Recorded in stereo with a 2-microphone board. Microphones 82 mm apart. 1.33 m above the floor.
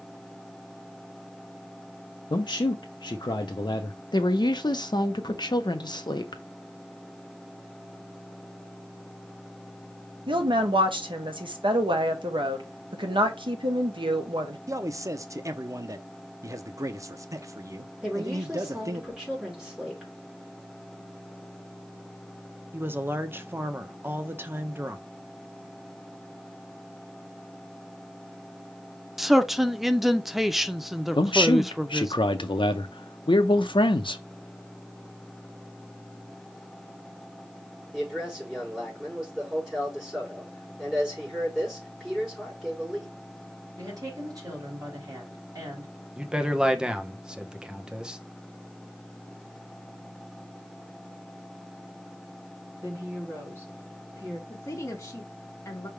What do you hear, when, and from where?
2.3 s a man speaking: 60° left (ahead or behind), 0.5 m
4.1 s a woman speaking: 55° left (ahead or behind), 0.8 m
10.3 s a woman speaking: 70° right (ahead or behind), 1.0 m
14.7 s a man speaking: 40° right (ahead or behind), 0.6 m
18.0 s a woman speaking: 10° right (ahead or behind), 3 m
22.7 s a woman speaking: 25° right (ahead or behind), 0.6 m
29.2 s a man speaking: 5° right (ahead or behind), 0.5 m
31.1 s a man speaking: 70° left (ahead or behind), 0.7 m
37.9 s a man speaking: 10° right (ahead or behind), 3.5 m
43.8 s a woman speaking: 45° right (ahead or behind), 4 m
46.2 s a man speaking: 10° right (ahead or behind), 0.8 m
52.8 s a woman speaking: 30° right (ahead or behind), 3 m
54.5 s a woman speaking: 35° left (ahead or behind), 1.8 m